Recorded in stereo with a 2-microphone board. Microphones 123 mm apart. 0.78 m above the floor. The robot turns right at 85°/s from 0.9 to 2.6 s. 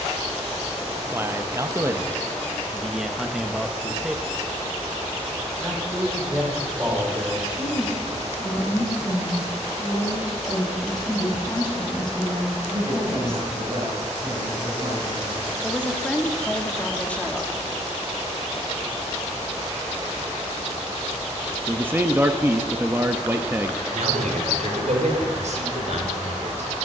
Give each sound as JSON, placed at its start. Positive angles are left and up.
{"t": 1.1, "sound": "a man speaking", "side_deg": -15, "distance_m": 0.8}
{"t": 5.6, "sound": "a man speaking", "side_deg": -25, "distance_m": 2.5}
{"t": 7.5, "sound": "a woman speaking", "side_deg": 35, "distance_m": 5.5}
{"t": 12.7, "sound": "a woman speaking", "side_deg": -55, "distance_m": 4.0}
{"t": 15.6, "sound": "a woman speaking", "side_deg": 10, "distance_m": 1.3}
{"t": 21.7, "sound": "a man speaking", "side_deg": -15, "distance_m": 0.7}
{"t": 23.9, "sound": "a man speaking", "side_deg": -65, "distance_m": 2.5}